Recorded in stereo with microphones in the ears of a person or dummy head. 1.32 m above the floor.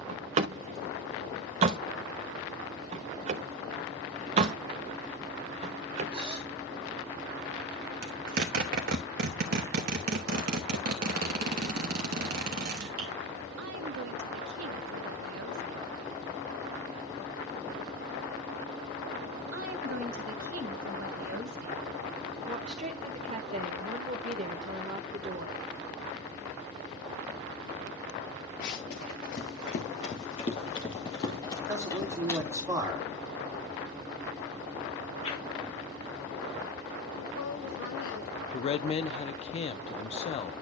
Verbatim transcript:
Straight through the cafe, and one will be there until I lock the door. Doesn't look to me like it's far. The red men had a camp to themselves.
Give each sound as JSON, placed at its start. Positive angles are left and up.
{"t": 0.1, "sound": "a door slam", "side_deg": -35, "distance_m": 0.6}
{"t": 6.1, "sound": "a gasp", "side_deg": -30, "distance_m": 1.6}
{"t": 8.0, "sound": "a zipper", "side_deg": -50, "distance_m": 1.0}
{"t": 13.6, "sound": "a woman speaking", "side_deg": -75, "distance_m": 0.8}
{"t": 19.5, "sound": "a woman speaking", "side_deg": -75, "distance_m": 1.8}
{"t": 22.5, "sound": "a woman speaking", "side_deg": -35, "distance_m": 1.5}
{"t": 28.6, "sound": "running footsteps", "side_deg": 45, "distance_m": 1.7}
{"t": 31.6, "sound": "a man speaking", "side_deg": -15, "distance_m": 3.5}
{"t": 35.2, "sound": "a whoosh", "side_deg": 25, "distance_m": 1.7}
{"t": 37.1, "sound": "a woman speaking", "side_deg": 80, "distance_m": 4.5}
{"t": 38.5, "sound": "a man speaking", "side_deg": 30, "distance_m": 0.6}